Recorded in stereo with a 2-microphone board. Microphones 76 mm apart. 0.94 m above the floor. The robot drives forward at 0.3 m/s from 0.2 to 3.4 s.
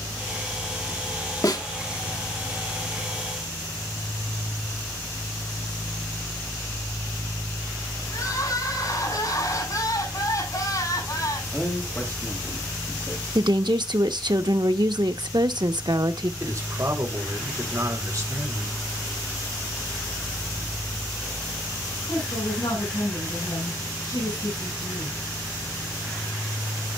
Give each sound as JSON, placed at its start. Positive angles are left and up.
{"t": 1.4, "sound": "a snare drum", "side_deg": 55, "distance_m": 1.0}
{"t": 8.1, "sound": "crying", "side_deg": 45, "distance_m": 7.5}
{"t": 11.5, "sound": "a man speaking", "side_deg": 25, "distance_m": 4.5}
{"t": 13.3, "sound": "a woman speaking", "side_deg": -75, "distance_m": 0.9}
{"t": 16.4, "sound": "a man speaking", "side_deg": -50, "distance_m": 3.0}
{"t": 22.0, "sound": "a woman speaking", "side_deg": 75, "distance_m": 5.5}